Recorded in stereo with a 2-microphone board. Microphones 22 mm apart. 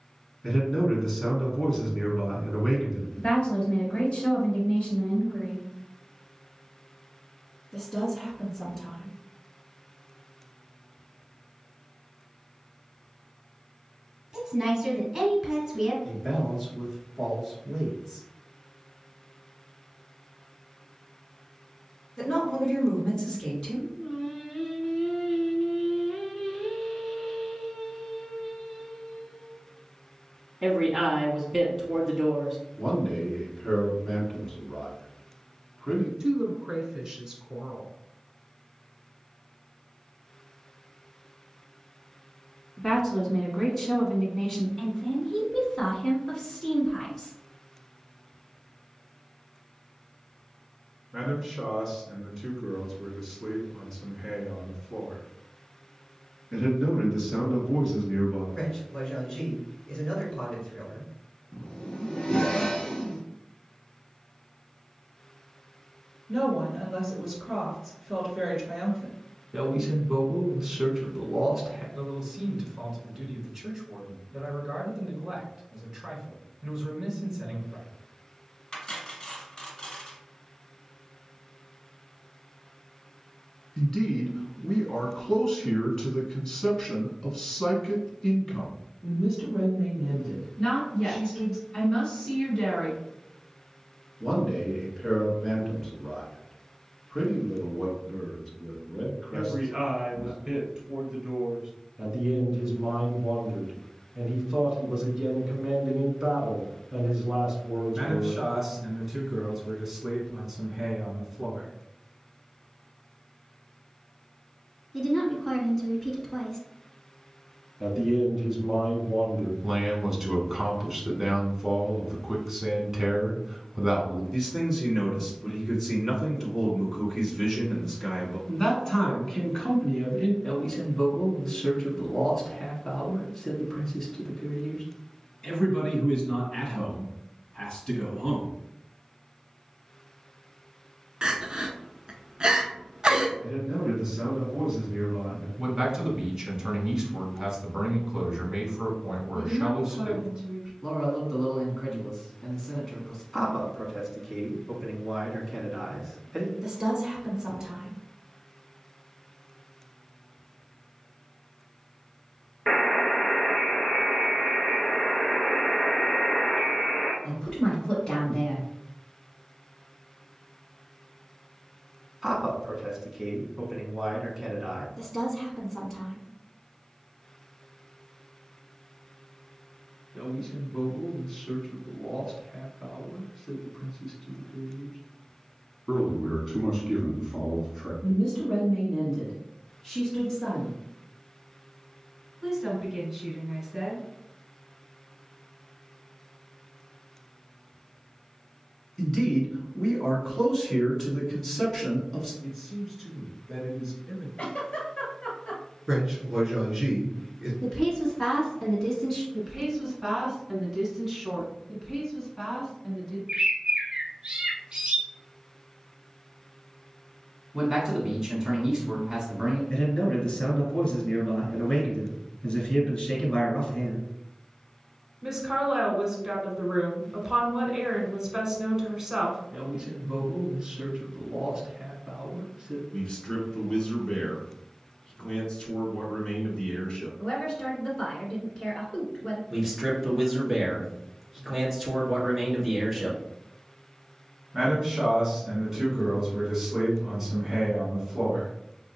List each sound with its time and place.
0.4 s a man speaking: 20° left (ahead or behind), 1.3 m
3.2 s a woman speaking: 55° left (ahead or behind), 1.8 m
7.7 s a woman speaking: 15° left (ahead or behind), 1.9 m
14.3 s a woman speaking: 20° right (ahead or behind), 1.4 m
16.0 s a man speaking: centre (ahead or behind), 2 m
22.2 s a woman speaking: 30° left (ahead or behind), 1.8 m
24.0 s singing: 25° left (ahead or behind), 0.7 m
30.6 s a man speaking: 5° left (ahead or behind), 1.0 m
32.8 s a man speaking: 25° left (ahead or behind), 1.2 m
36.2 s a woman speaking: 35° right (ahead or behind), 1.2 m
42.8 s a woman speaking: 10° left (ahead or behind), 1.1 m
44.8 s a woman speaking: 20° left (ahead or behind), 1.2 m
51.1 s a man speaking: 10° left (ahead or behind), 1.4 m
56.5 s a man speaking: 5° left (ahead or behind), 2.0 m
58.5 s a man speaking: 40° left (ahead or behind), 1.9 m
61.5 s a zipper: 50° left (ahead or behind), 0.8 m
66.3 s a woman speaking: 5° right (ahead or behind), 2 m
69.5 s a man speaking: 20° right (ahead or behind), 1.1 m
72.0 s a man speaking: 20° right (ahead or behind), 1.6 m
78.7 s cutlery clinking: 35° left (ahead or behind), 1.2 m
83.8 s a man speaking: 25° left (ahead or behind), 1.3 m
89.0 s a woman speaking: centre (ahead or behind), 1.7 m
90.6 s a woman speaking: 35° left (ahead or behind), 1.7 m
94.2 s a man speaking: 10° left (ahead or behind), 1.5 m
99.3 s a man speaking: 20° right (ahead or behind), 1.3 m
102.0 s a man speaking: 30° right (ahead or behind), 1.4 m
108.0 s a man speaking: 5° right (ahead or behind), 1.8 m
114.9 s a woman speaking: 15° left (ahead or behind), 1.1 m
117.8 s a man speaking: 5° right (ahead or behind), 1.1 m
119.6 s a man speaking: 25° right (ahead or behind), 1.1 m
124.3 s a man speaking: 15° left (ahead or behind), 1.4 m
128.5 s a man speaking: 20° left (ahead or behind), 1.3 m
130.4 s a man speaking: 20° left (ahead or behind), 1.1 m
135.4 s a man speaking: 40° left (ahead or behind), 1.6 m
141.2 s crying: 40° right (ahead or behind), 0.6 m
143.4 s a man speaking: 20° right (ahead or behind), 1.7 m
145.6 s a man speaking: 30° right (ahead or behind), 1.2 m
149.3 s a woman speaking: 30° right (ahead or behind), 1.5 m
150.8 s a man speaking: 15° left (ahead or behind), 1.1 m
153.3 s a man speaking: 5° left (ahead or behind), 1.1 m
156.6 s a woman speaking: 20° right (ahead or behind), 1.1 m
162.7 s a buzzer: 20° left (ahead or behind), 0.8 m
167.2 s a woman speaking: 30° left (ahead or behind), 1.4 m
172.2 s a man speaking: 15° right (ahead or behind), 1.2 m
175.0 s a woman speaking: 10° left (ahead or behind), 1.2 m
180.1 s a man speaking: 25° left (ahead or behind), 1.3 m
185.9 s a man speaking: centre (ahead or behind), 1.1 m
188.0 s a woman speaking: 15° left (ahead or behind), 1.5 m
192.4 s a woman speaking: 5° right (ahead or behind), 1.4 m
199.0 s a man speaking: 15° left (ahead or behind), 1.3 m
202.4 s a man speaking: centre (ahead or behind), 1.8 m
204.4 s a giggle: 65° left (ahead or behind), 1.2 m
205.9 s a man speaking: 10° right (ahead or behind), 1.8 m
207.6 s a woman speaking: 20° left (ahead or behind), 1.8 m
209.3 s a woman speaking: 10° right (ahead or behind), 1.7 m
211.7 s a woman speaking: 15° left (ahead or behind), 1.6 m
213.3 s a bird: 50° right (ahead or behind), 1.1 m
217.5 s a man speaking: 10° right (ahead or behind), 1.2 m
219.7 s a man speaking: 50° left (ahead or behind), 1.5 m
225.2 s a woman speaking: 20° right (ahead or behind), 1.1 m
229.5 s a man speaking: 35° right (ahead or behind), 1.5 m
232.9 s a man speaking: 40° left (ahead or behind), 1.5 m
237.2 s a woman speaking: 40° left (ahead or behind), 1.7 m
239.5 s a man speaking: 10° right (ahead or behind), 1.6 m
244.5 s a man speaking: 15° right (ahead or behind), 1.6 m